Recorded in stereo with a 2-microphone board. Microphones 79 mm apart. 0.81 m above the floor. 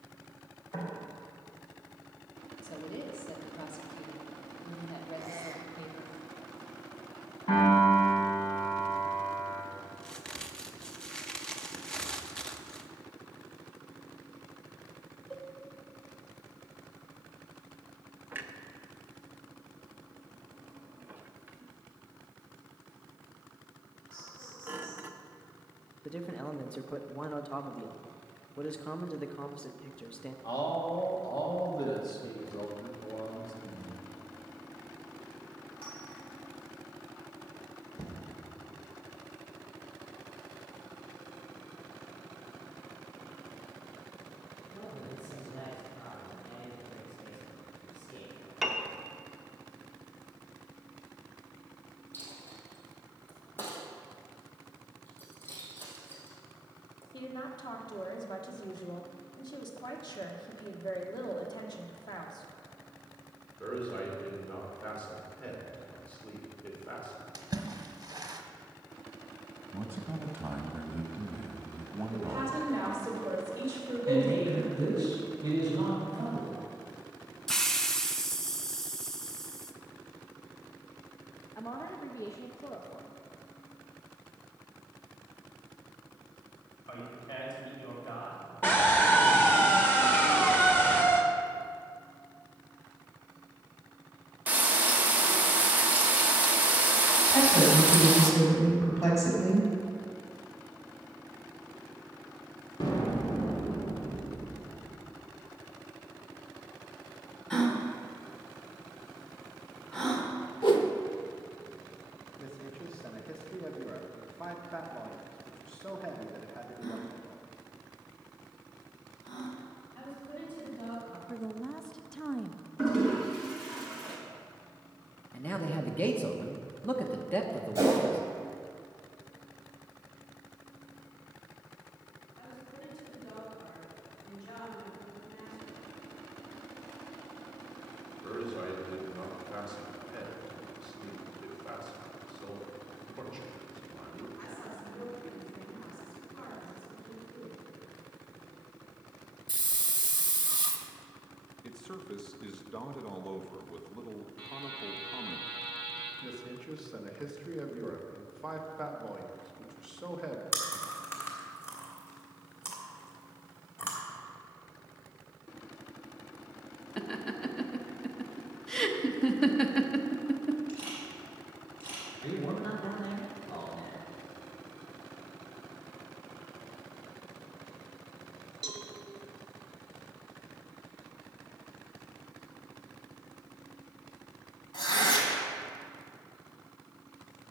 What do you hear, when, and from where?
0.7 s knocking: 50° left (ahead or behind), 3 m
2.6 s a woman speaking: 65° left (ahead or behind), 1.3 m
5.2 s a squeak: 45° right (ahead or behind), 0.7 m
7.5 s a piano: 70° left (ahead or behind), 5 m
10.0 s a crack: 10° left (ahead or behind), 0.7 m
15.3 s a cowbell: 5° left (ahead or behind), 2 m
18.3 s a clunk: 25° right (ahead or behind), 0.6 m
24.1 s laughter: 70° left (ahead or behind), 4.5 m
26.1 s a man speaking: 15° left (ahead or behind), 0.6 m
30.4 s a man speaking: 55° left (ahead or behind), 1.6 m
35.8 s a clink: 90° left, 3 m
38.0 s an explosion: 80° left, 1.8 m
44.7 s a man speaking: 25° left (ahead or behind), 3 m
48.6 s a piano: 5° right (ahead or behind), 1.0 m
52.1 s a dropped coin: 25° left (ahead or behind), 2.5 m
57.1 s a woman speaking: 65° left (ahead or behind), 1.3 m
63.6 s a man speaking: 20° left (ahead or behind), 2.5 m
67.3 s a splash: 55° right (ahead or behind), 1.0 m
69.7 s a man speaking: 15° right (ahead or behind), 1.0 m
72.1 s a woman speaking: 35° right (ahead or behind), 3 m
74.1 s a man speaking: 40° right (ahead or behind), 3 m
77.5 s a hiss: 5° left (ahead or behind), 0.6 m
81.5 s a woman speaking: 40° left (ahead or behind), 0.6 m
86.9 s a man speaking: 60° left (ahead or behind), 4 m
88.6 s a scream: 25° left (ahead or behind), 1.7 m
94.5 s frying: 20° right (ahead or behind), 0.9 m
97.3 s a woman speaking: 40° left (ahead or behind), 4.5 m
102.8 s an explosion: 70° left (ahead or behind), 1.9 m
107.5 s a gasp: 10° left (ahead or behind), 1.7 m
110.6 s a whoosh: 75° left (ahead or behind), 0.9 m
112.4 s a man speaking: 15° left (ahead or behind), 0.9 m
116.8 s a gasp: 65° left (ahead or behind), 3.5 m
120.0 s a woman speaking: 25° left (ahead or behind), 4.5 m
121.3 s a woman speaking: 10° left (ahead or behind), 0.6 m
122.8 s a toilet flushing: centre (ahead or behind), 4 m
125.3 s a man speaking: 25° left (ahead or behind), 1.0 m
127.8 s a whoosh: 35° right (ahead or behind), 3.5 m
132.4 s a woman speaking: 55° left (ahead or behind), 4.5 m
138.2 s a man speaking: 10° right (ahead or behind), 2 m
144.4 s a woman speaking: 30° left (ahead or behind), 4 m
149.5 s a hiss: 70° right (ahead or behind), 1.0 m
151.6 s a man speaking: 10° left (ahead or behind), 0.8 m
154.4 s a buzzer: 15° left (ahead or behind), 3.5 m
156.2 s a man speaking: 5° right (ahead or behind), 1.1 m
160.5 s chewing: 30° left (ahead or behind), 1.6 m
167.0 s laughter: 5° left (ahead or behind), 1.0 m
170.7 s a camera shutter: 25° right (ahead or behind), 4.5 m
172.2 s a man speaking: 65° left (ahead or behind), 1.5 m
178.6 s a cowbell: 50° right (ahead or behind), 1.2 m
184.7 s tearing paper: 75° left (ahead or behind), 1.8 m